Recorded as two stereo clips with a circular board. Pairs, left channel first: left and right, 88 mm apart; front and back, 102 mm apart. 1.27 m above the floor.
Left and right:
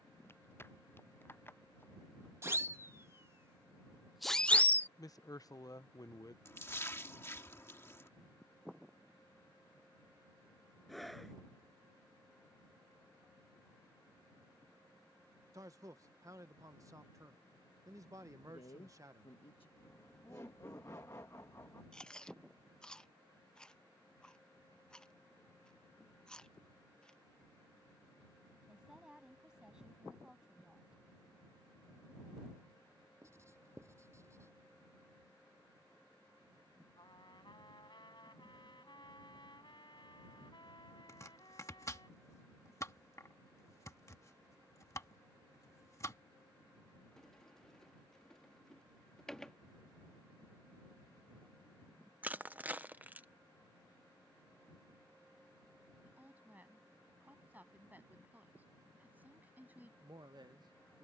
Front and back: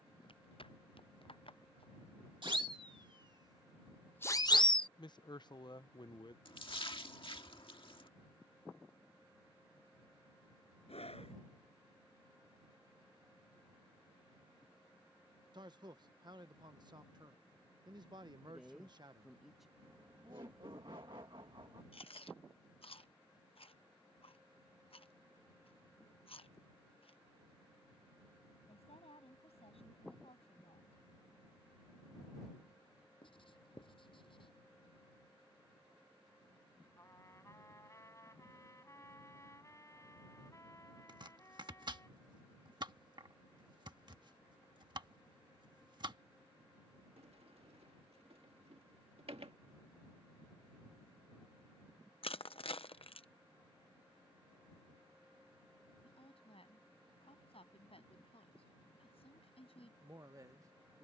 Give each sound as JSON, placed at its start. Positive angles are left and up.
{"t": 0.2, "sound": "footsteps", "azimuth_deg": 25}
{"t": 2.4, "sound": "a siren", "azimuth_deg": -150}
{"t": 5.0, "sound": "a man speaking", "azimuth_deg": 40}
{"t": 6.5, "sound": "a splash", "azimuth_deg": 30}
{"t": 10.9, "sound": "a scream", "azimuth_deg": 0}
{"t": 15.5, "sound": "a man speaking", "azimuth_deg": -140}
{"t": 18.5, "sound": "a man speaking", "azimuth_deg": 90}
{"t": 19.8, "sound": "laughter", "azimuth_deg": 145}
{"t": 21.9, "sound": "chewing", "azimuth_deg": 10}
{"t": 28.7, "sound": "a woman speaking", "azimuth_deg": -10}
{"t": 33.2, "sound": "writing", "azimuth_deg": -30}
{"t": 37.0, "sound": "a trumpet", "azimuth_deg": 60}
{"t": 41.1, "sound": "chopping", "azimuth_deg": 140}
{"t": 47.2, "sound": "a sliding door", "azimuth_deg": 175}
{"t": 52.2, "sound": "crushing", "azimuth_deg": -20}
{"t": 56.0, "sound": "a woman speaking", "azimuth_deg": -20}
{"t": 60.0, "sound": "a man speaking", "azimuth_deg": -125}